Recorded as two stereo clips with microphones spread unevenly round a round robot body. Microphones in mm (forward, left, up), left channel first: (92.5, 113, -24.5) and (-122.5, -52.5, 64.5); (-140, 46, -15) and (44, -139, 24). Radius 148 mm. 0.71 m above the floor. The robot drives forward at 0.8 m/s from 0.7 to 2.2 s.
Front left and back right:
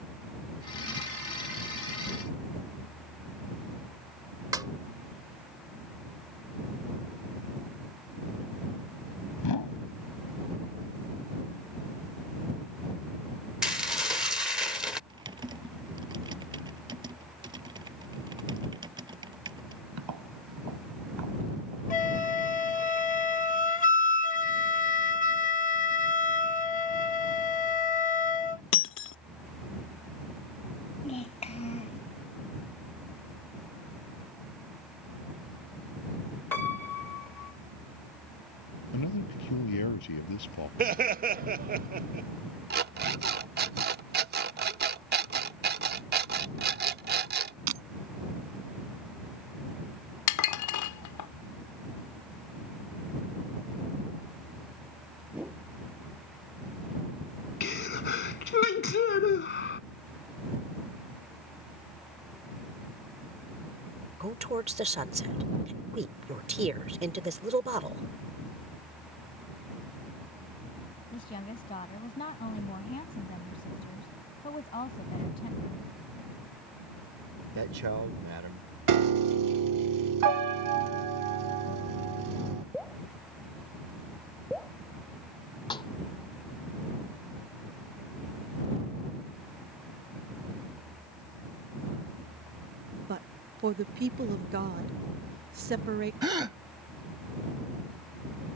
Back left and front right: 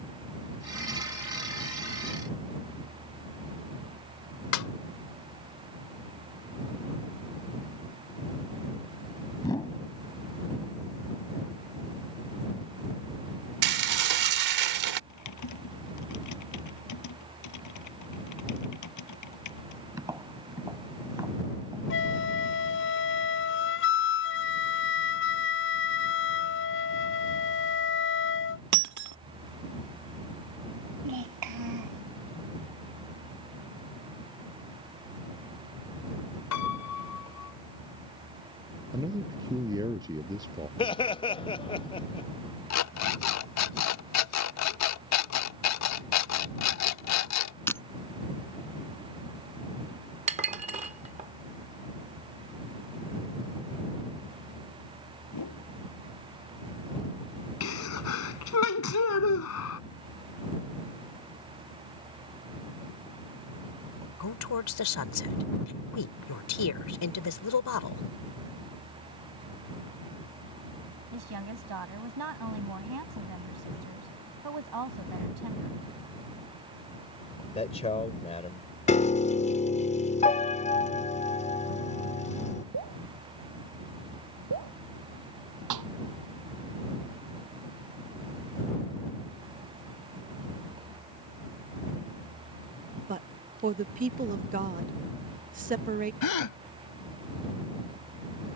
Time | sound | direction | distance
4.5 | a snare drum | 150° left | ?
9.4 | a whoosh | 55° left | ?
13.6 | dishes clattering | 50° right | ?
15.1 | typing on a keyboard | 145° left | ?
19.9 | tapping | 120° right | ?
21.9 | a flute | 90° left | ?
28.7 | breaking glass | 15° right | ?
31.0 | a child speaking | 35° right | ?
36.5 | a piano | 115° left | ?
38.9 | a man speaking | 30° left | ?
40.8 | laughter | 150° left | ?
42.7 | an alarm clock | 160° left | ?
47.7 | breaking glass | 145° right | ?
50.3 | dishes clattering | 25° left | ?
55.3 | a whoosh | 135° left | ?
57.6 | a sneeze | 90° left | ?
64.2 | a woman speaking | 145° left | ?
71.1 | a woman speaking | 35° right | ?
77.5 | a man speaking | 160° right | ?
78.9 | a piano | 160° right | ?
82.7 | dripping | 55° right | ?
85.7 | a snare drum | 40° right | ?
93.1 | a woman speaking | 85° right | ?
96.2 | a gasp | 145° left | ?